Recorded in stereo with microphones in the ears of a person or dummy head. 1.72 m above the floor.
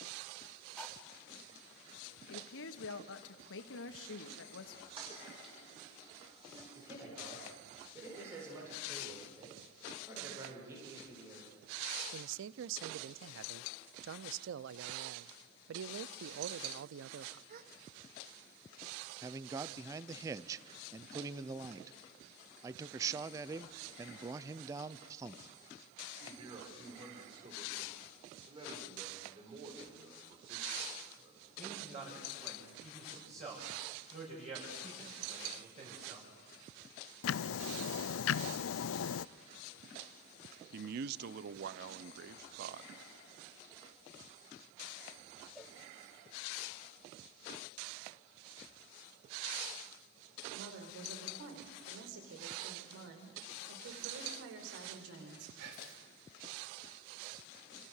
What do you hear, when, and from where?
0.8 s cutlery clinking: centre (ahead or behind), 2.5 m
2.3 s a woman speaking: 70° left (ahead or behind), 1.8 m
5.0 s a toilet flushing: 35° right (ahead or behind), 6 m
6.8 s a man speaking: 15° right (ahead or behind), 8 m
12.1 s a man speaking: 75° right (ahead or behind), 0.7 m
17.5 s a gasp: 45° right (ahead or behind), 1.4 m
19.2 s a man speaking: 15° right (ahead or behind), 0.8 m
26.1 s a man speaking: 25° right (ahead or behind), 6.5 m
31.6 s a man speaking: 40° right (ahead or behind), 7 m
37.2 s ticking: 85° left, 0.5 m
40.7 s a man speaking: 55° right (ahead or behind), 0.9 m
45.5 s a cowbell: 5° right (ahead or behind), 1.6 m
50.5 s a woman speaking: 75° right (ahead or behind), 4.5 m
55.6 s whispering: 65° right (ahead or behind), 6 m